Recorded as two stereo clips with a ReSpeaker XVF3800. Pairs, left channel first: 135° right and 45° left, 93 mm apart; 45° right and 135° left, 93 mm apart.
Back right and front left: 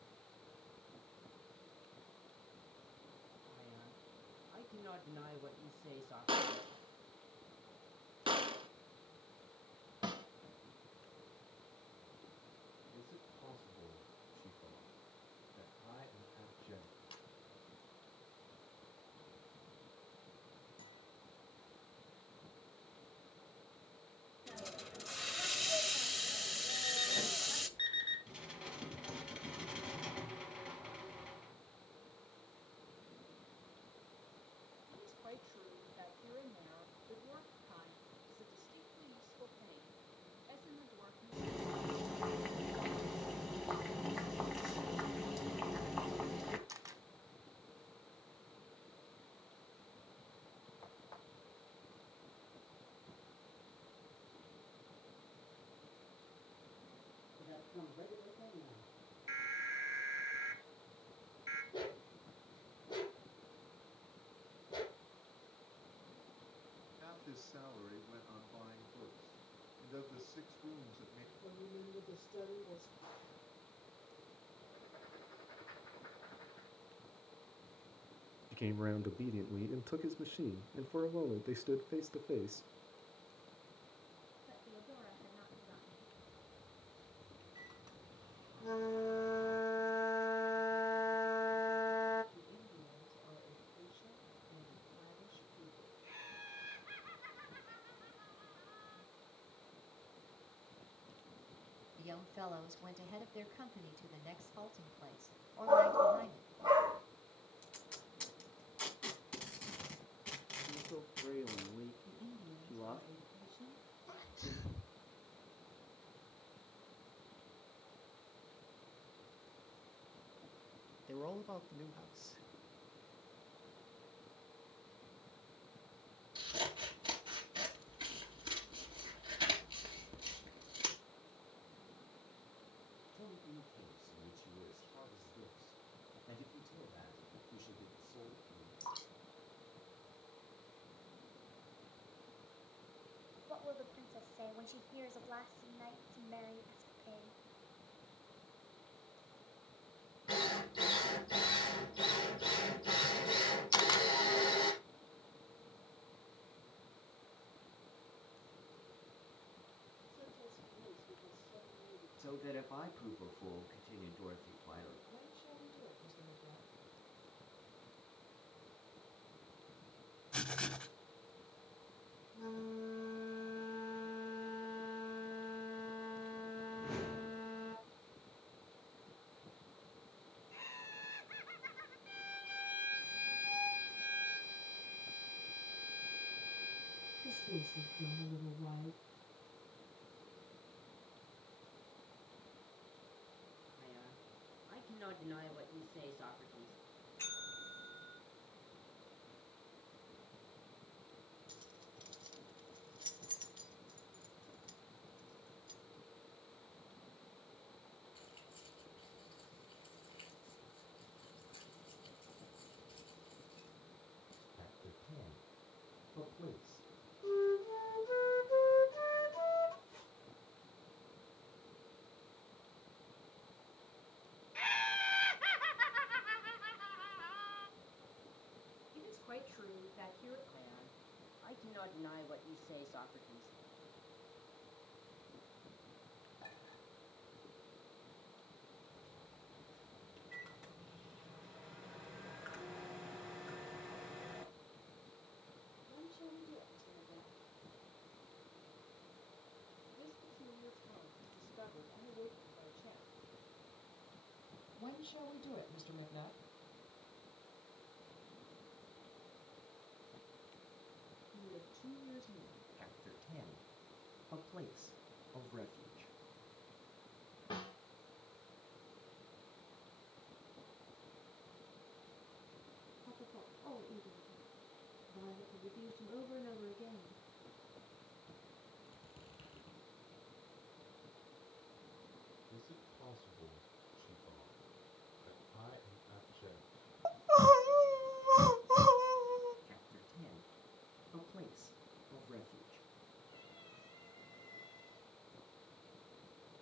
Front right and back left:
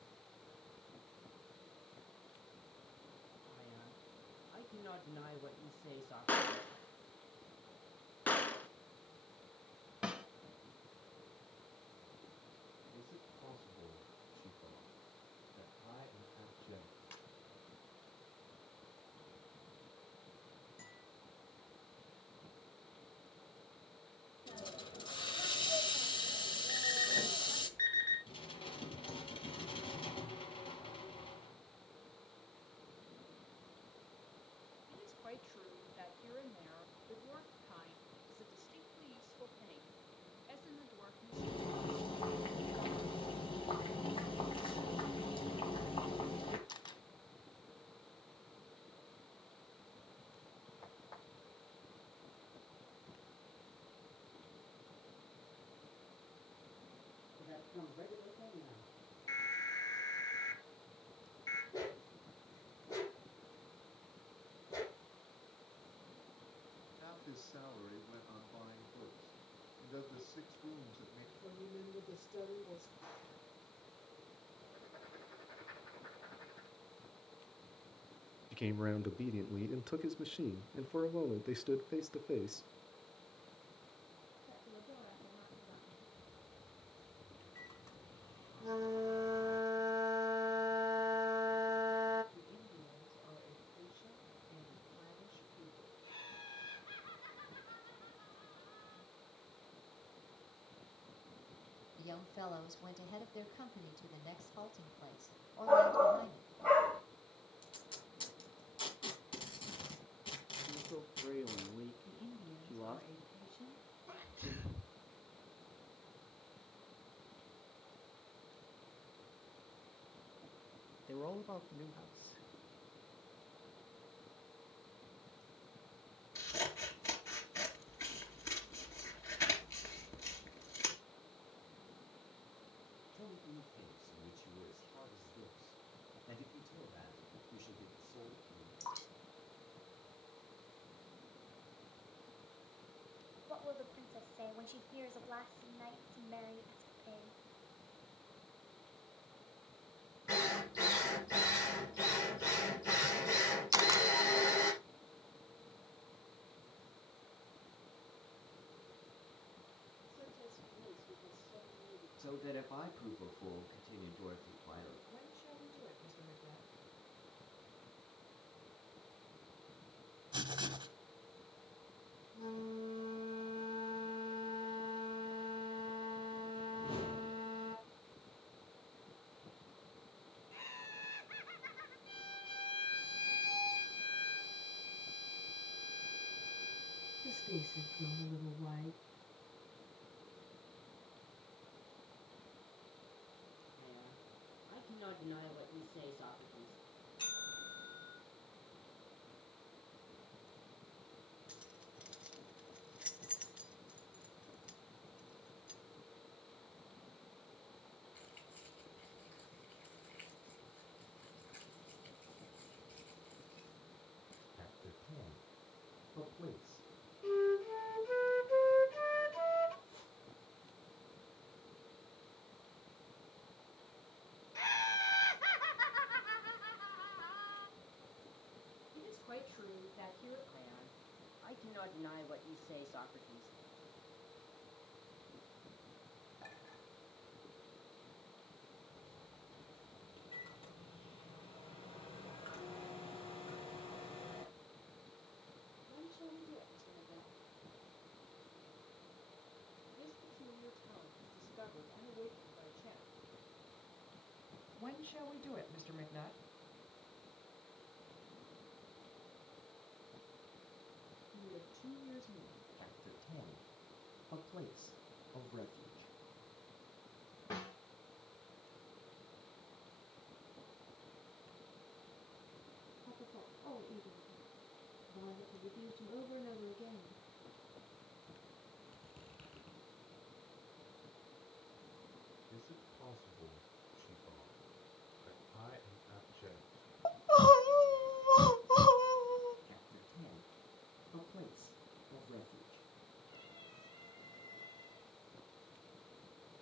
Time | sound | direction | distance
3.5 | a man speaking | straight ahead | 1.7 m
6.3 | a gunshot | 25° left | 1.0 m
10.0 | a snare drum | 60° left | 1.0 m
12.9 | a man speaking | 75° right | 6 m
17.1 | a ringtone | 110° right | 5 m
20.8 | a guitar | 110° right | 6.5 m
24.5 | a hiss | 45° right | 1.3 m
26.7 | an alarm clock | 105° right | 3 m
28.3 | dishes clattering | 35° right | 2.0 m
34.9 | a woman speaking | 45° left | 1.9 m
41.3 | boiling | 40° right | 2.5 m
46.7 | a camera shutter | 10° right | 0.8 m
50.8 | a crack | 85° right | 8 m
57.4 | a woman speaking | 90° right | 5 m
59.3 | an alarm | 5° right | 3 m
61.7 | a dog barking | 95° right | 4.5 m
67.0 | a man speaking | 5° right | 3 m
71.3 | a woman speaking | 100° right | 7.5 m
73.0 | a gunshot | 115° right | 7 m
74.6 | writing | 85° right | 6 m
78.5 | a man speaking | 60° left | 0.9 m
84.5 | a woman speaking | 25° right | 4.5 m
86.1 | a microwave | 10° left | 3 m
88.6 | a flute | 175° left | 0.7 m
92.3 | a woman speaking | 90° right | 8 m
96.0 | laughter | 15° right | 4 m
102.0 | a woman speaking | 10° right | 2.5 m
105.7 | a shout | 30° left | 2 m
107.6 | tape being pulled | 60° right | 3 m
110.7 | a man speaking | 110° right | 0.9 m
112.0 | a woman speaking | 35° left | 1.4 m
114.1 | a sneeze | 165° right | 1.2 m
121.1 | a man speaking | 55° right | 0.8 m
126.3 | scissors | 15° left | 2 m
133.1 | a man speaking | 90° right | 7.5 m
138.8 | dripping | 100° right | 3 m
143.5 | a woman speaking | 80° left | 1.6 m
150.3 | a drill | 100° right | 7.5 m
153.7 | a camera shutter | 175° right | 0.6 m
160.1 | a woman speaking | 90° right | 8.5 m
162.2 | a man speaking | 75° right | 3 m
165.1 | a woman speaking | 105° right | 5.5 m
170.3 | writing | 150° left | 0.8 m
172.3 | a flute | 70° right | 4.5 m
176.8 | a whoosh | 50° right | 4 m
180.5 | laughter | 90° right | 1.1 m
182.1 | a violin | 30° right | 2.0 m
187.2 | a woman speaking | 115° right | 7 m
193.7 | a man speaking | 35° right | 4.5 m
197.2 | a bell | 75° right | 6 m
201.5 | keys jangling | 60° left | 1.2 m
208.2 | keys jangling | 115° right | 4 m
214.5 | a man speaking | 105° right | 3.5 m
217.2 | a flute | 120° right | 1.7 m
219.9 | a whoosh | 55° right | 5.5 m
224.6 | laughter | 60° right | 1.2 m
228.9 | a woman speaking | 65° right | 5 m
230.5 | a man speaking | 90° right | 2 m
236.4 | a clink | 95° right | 4 m
238.9 | a microwave | 40° right | 4 m
245.9 | a woman speaking | 90° right | 8.5 m
250.0 | a woman speaking | 90° right | 8 m
254.8 | a woman speaking | 120° right | 2.5 m
261.3 | a woman speaking | 90° right | 2.5 m
262.8 | a man speaking | 30° right | 3 m
267.5 | a snare drum | 95° right | 7 m
273.1 | a woman speaking | 70° right | 4.5 m
278.9 | a squeak | 125° right | 4.5 m
282.5 | a man speaking | 100° right | 5.5 m
287.1 | crying | 10° right | 0.7 m
289.7 | a man speaking | 40° right | 4.5 m
293.3 | a cat meowing | 90° right | 9 m